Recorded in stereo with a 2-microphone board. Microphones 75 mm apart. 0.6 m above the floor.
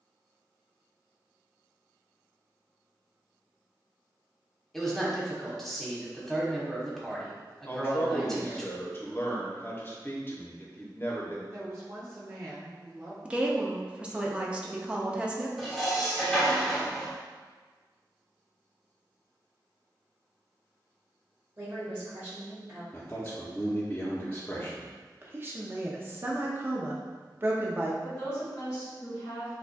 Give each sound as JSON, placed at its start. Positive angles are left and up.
{"t": 4.7, "sound": "a man speaking", "side_deg": 0, "distance_m": 1.1}
{"t": 7.7, "sound": "a man speaking", "side_deg": 30, "distance_m": 0.9}
{"t": 11.5, "sound": "a woman speaking", "side_deg": -40, "distance_m": 1.9}
{"t": 13.2, "sound": "a woman speaking", "side_deg": -15, "distance_m": 0.6}
{"t": 15.6, "sound": "dishes clattering", "side_deg": -5, "distance_m": 0.8}
{"t": 21.6, "sound": "a woman speaking", "side_deg": -35, "distance_m": 2.0}
{"t": 22.9, "sound": "a man speaking", "side_deg": 20, "distance_m": 0.8}
{"t": 25.2, "sound": "a woman speaking", "side_deg": -25, "distance_m": 0.6}
{"t": 28.0, "sound": "a woman speaking", "side_deg": 35, "distance_m": 1.8}